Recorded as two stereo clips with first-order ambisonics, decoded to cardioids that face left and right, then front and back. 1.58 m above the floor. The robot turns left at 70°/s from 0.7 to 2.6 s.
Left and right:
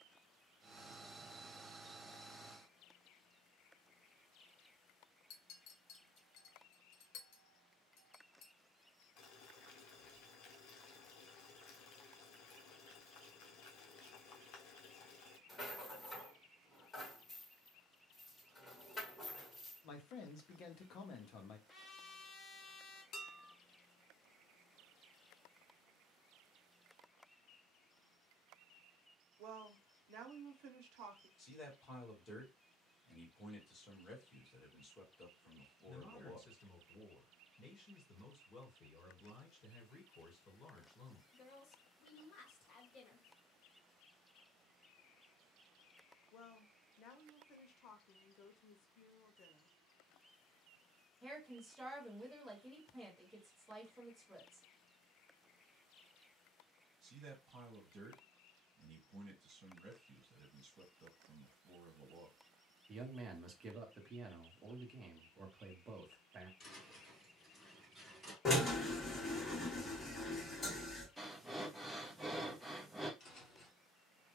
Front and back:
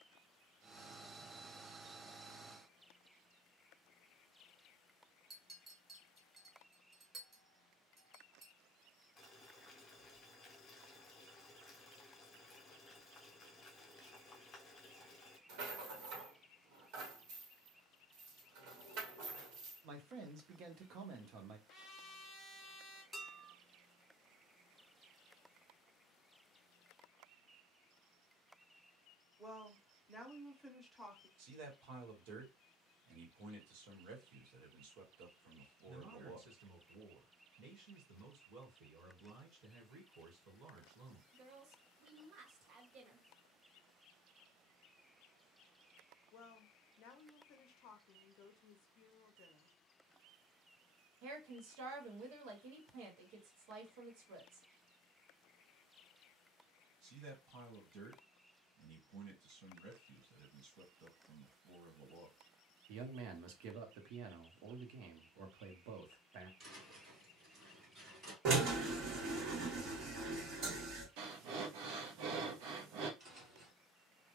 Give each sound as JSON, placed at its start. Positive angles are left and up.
{"t": 5.3, "sound": "a clink", "azimuth_deg": 105, "distance_m": 0.9}
{"t": 9.2, "sound": "boiling", "azimuth_deg": 70, "distance_m": 0.7}
{"t": 15.5, "sound": "a rattle", "azimuth_deg": 170, "distance_m": 1.1}
{"t": 19.8, "sound": "a man speaking", "azimuth_deg": 135, "distance_m": 0.7}
{"t": 21.7, "sound": "a trumpet", "azimuth_deg": 60, "distance_m": 1.2}
{"t": 23.1, "sound": "dishes clattering", "azimuth_deg": 85, "distance_m": 1.1}
{"t": 29.4, "sound": "a woman speaking", "azimuth_deg": -90, "distance_m": 0.8}
{"t": 31.4, "sound": "a man speaking", "azimuth_deg": 160, "distance_m": 1.2}
{"t": 35.9, "sound": "a man speaking", "azimuth_deg": 140, "distance_m": 1.4}
{"t": 41.3, "sound": "a woman speaking", "azimuth_deg": 135, "distance_m": 0.9}
{"t": 46.3, "sound": "a woman speaking", "azimuth_deg": 40, "distance_m": 0.5}
{"t": 51.2, "sound": "a woman speaking", "azimuth_deg": 180, "distance_m": 1.1}
{"t": 57.0, "sound": "a man speaking", "azimuth_deg": -145, "distance_m": 1.4}
{"t": 62.9, "sound": "a man speaking", "azimuth_deg": -160, "distance_m": 0.8}
{"t": 66.6, "sound": "footsteps", "azimuth_deg": 135, "distance_m": 1.9}
{"t": 68.5, "sound": "a drill", "azimuth_deg": 160, "distance_m": 1.3}
{"t": 71.2, "sound": "breathing", "azimuth_deg": 180, "distance_m": 0.7}
{"t": 73.2, "sound": "footsteps", "azimuth_deg": 130, "distance_m": 1.9}